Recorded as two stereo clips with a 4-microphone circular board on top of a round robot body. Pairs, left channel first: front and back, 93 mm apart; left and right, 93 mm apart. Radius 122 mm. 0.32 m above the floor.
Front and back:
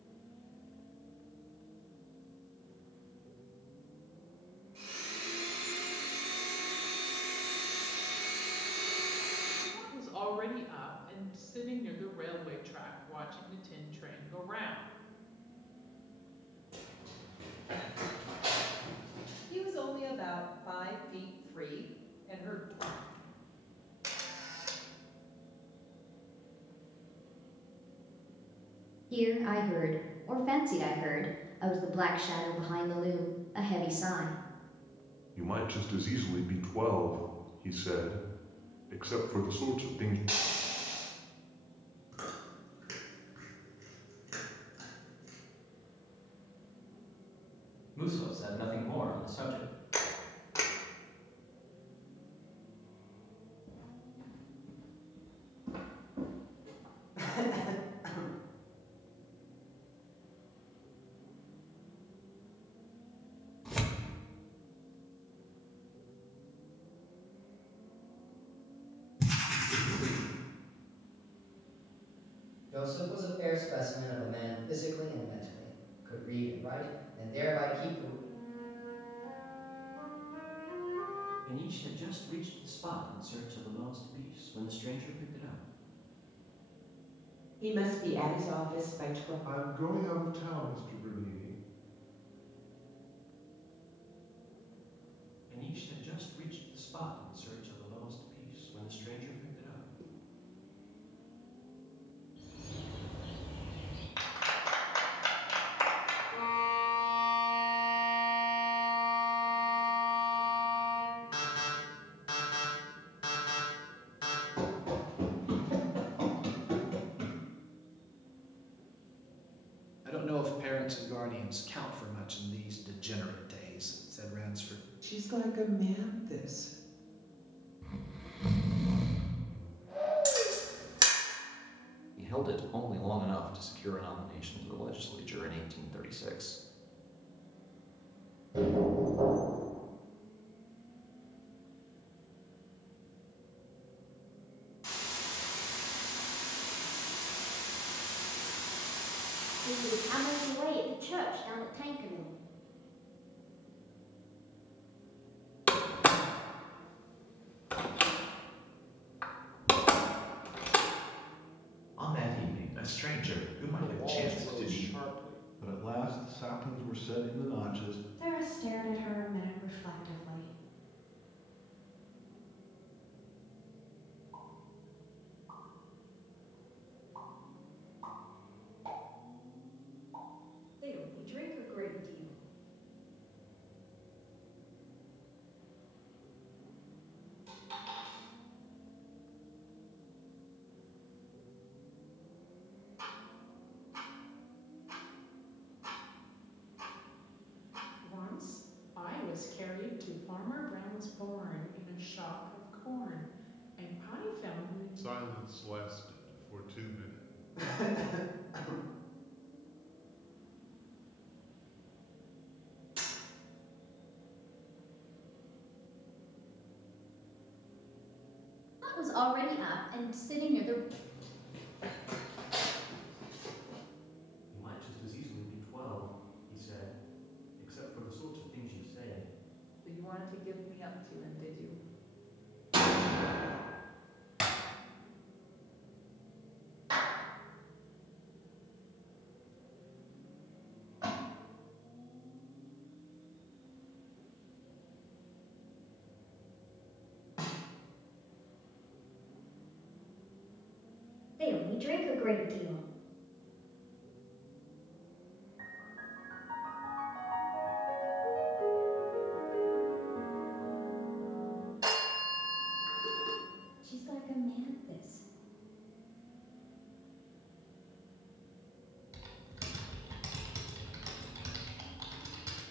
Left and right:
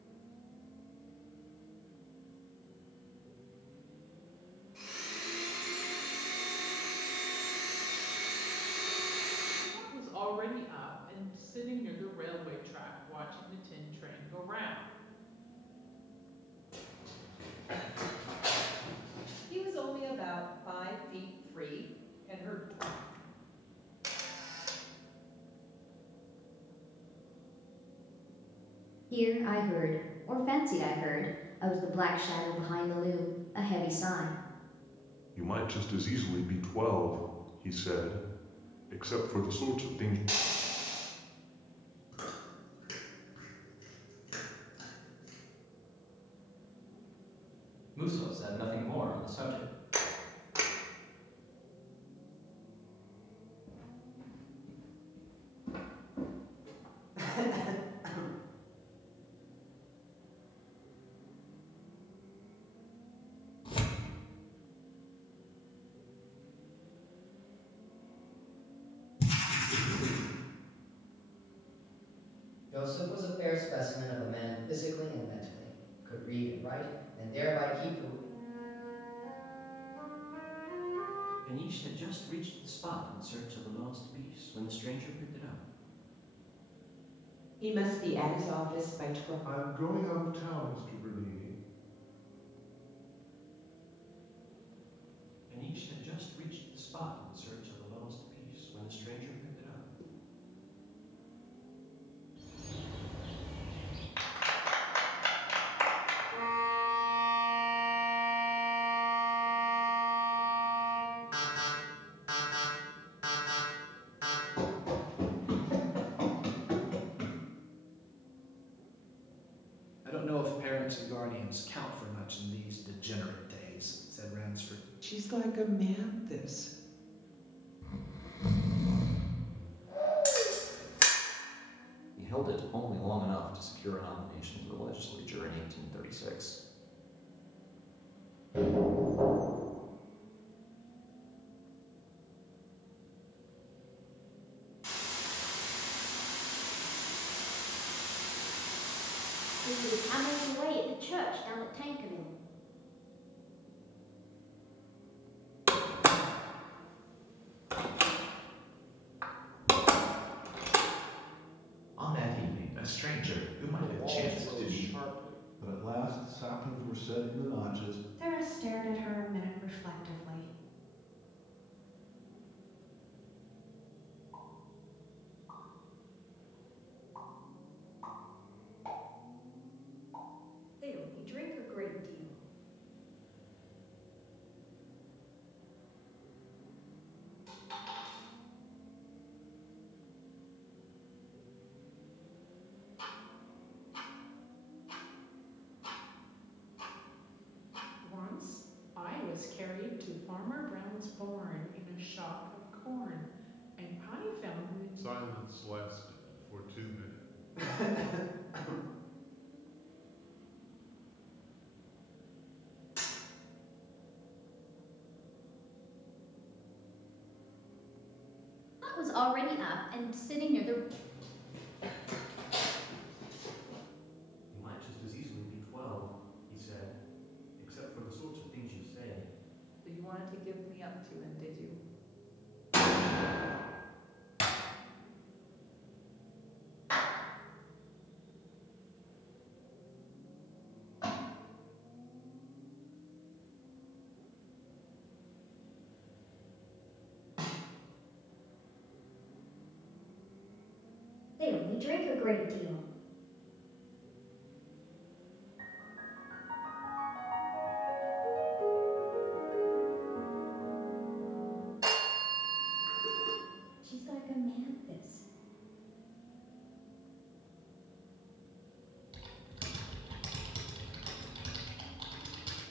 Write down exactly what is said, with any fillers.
was already up and sitting near the railway track watching the tin train go round. He was only about five feet three and heard Here I heard, or fancied I heard, out of the black shadow behind the loom, a heavy sigh. You might just as easily be twelve, he said, except for the sorts of things. Moose said nothing more on the subject. Joseph was a fair specimen of a man physically and mentally, could read and write, and thereby keep the... Anish had just reached the spot in search of the lost piece when the stranger picked it up. He must be at his office by twelve. I'm going out of town, Mister Bernini. Anish had just reached the spot in search of the lost piece when the stranger picked it up. I don't know if parents and guardians count for much in these degenerate days, said Ransford. She's like a mantis. He held it only long enough to secure a nomination to the legislature in eighteen thirty-six. We could have hammered away at the church down at Tankerville. On that evening, a stranger who might have chanced to be... sharply. But at last, the saplings were set in the notches. Sarah stared at her a minute reflectively. They only drink a great deal. Once, I was carried to Farmer Brown's barn in a shock of corn, and I found that... Silence lasted for two minutes. I was already up and sitting near the... You might just as easily be twelve, he said, except for the sorts of things you say. So you wanted to give me up to him, did you? They only drink a great deal. She's like a mantis.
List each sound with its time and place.
4.8 s a blender: 175° right, 1.0 m
9.7 s a woman speaking: 75° right, 0.9 m
16.7 s running footsteps: 155° left, 1.4 m
19.5 s a woman speaking: 30° left, 1.2 m
22.7 s a splash: 10° left, 0.7 m
24.0 s a camera shutter: 135° right, 0.7 m
29.1 s a woman speaking: 115° left, 0.9 m
35.4 s a man speaking: 145° left, 0.9 m
40.3 s frying: 135° right, 1.5 m
42.1 s chewing: 125° left, 1.3 m
48.0 s a man speaking: 45° right, 1.4 m
49.9 s a camera shutter: 45° right, 1.0 m
53.7 s footsteps: 10° left, 1.2 m; by 57.0 s 150° left, 1.9 m
57.2 s laughter: 45° right, 1.3 m
63.6 s tearing paper: 85° left, 0.9 m
69.2 s writing: 90° left, 0.9 m
72.7 s a man speaking: 135° left, 2 m
78.2 s a flute: 170° left, 1.4 m
81.5 s a man speaking: 170° left, 1.7 m
87.6 s a woman speaking: 165° right, 1.4 m
89.5 s a man speaking: 155° left, 1.6 m
95.5 s a man speaking: 55° right, 1.3 m
100.0 s a zipper: 130° left, 0.6 m
102.4 s a bird: 5° right, 1.2 m
104.2 s a clap: 35° left, 1.5 m
106.3 s a violin: 25° right, 0.5 m
111.3 s an alarm: 30° right, 1.6 m
114.6 s running footsteps: 135° left, 1.4 m; by 117.4 s 175° left, 3 m
120.0 s a man speaking: 110° left, 0.8 m
125.0 s a woman speaking: straight behind, 1.0 m
127.8 s snoring: 95° left, 0.6 m
130.2 s a camera shutter: 160° left, 1.7 m
132.2 s a man speaking: 85° left, 0.9 m
138.5 s knocking: 160° right, 1.1 m
144.8 s a hiss: 40° left, 1.9 m
149.5 s a woman speaking: 150° left, 0.9 m
155.7 s a door slam: 55° right, 0.8 m
162.0 s a man speaking: 35° right, 1.3 m
163.8 s a man speaking: 70° right, 0.8 m
165.6 s a man speaking: 75° right, 1.1 m
168.2 s a woman speaking: 10° right, 1.8 m
174.3 s a pop: 160° left, 2 m
180.8 s a woman speaking: 175° right, 1.5 m
187.5 s a dropped coin: straight behind, 1.7 m
193.0 s ticking: 120° left, 0.8 m
198.0 s a woman speaking: 20° right, 1.3 m
205.0 s a man speaking: 120° right, 0.9 m
207.6 s laughter: 25° left, 1.7 m
213.0 s a dropped coin: 155° left, 1.8 m
218.8 s a woman speaking: 165° left, 1.0 m
220.9 s running footsteps: 5° right, 0.7 m; by 223.8 s 115° left, 1.2 m
224.5 s a man speaking: 35° left, 2 m
229.8 s a woman speaking: 10° right, 1.1 m
232.7 s an explosion: 155° left, 1.9 m
234.4 s breaking glass: 95° left, 1.1 m
236.9 s a clap: 160° left, 1.8 m
241.0 s a splash: 140° left, 2 m
247.4 s a snare drum: 50° right, 1.0 m
251.4 s a woman speaking: 75° left, 1.6 m
255.6 s a piano: 135° right, 0.7 m
261.8 s a phone ringing: 140° right, 0.9 m
263.8 s a woman speaking: 15° right, 1.6 m
269.1 s typing on a keyboard: 125° right, 0.6 m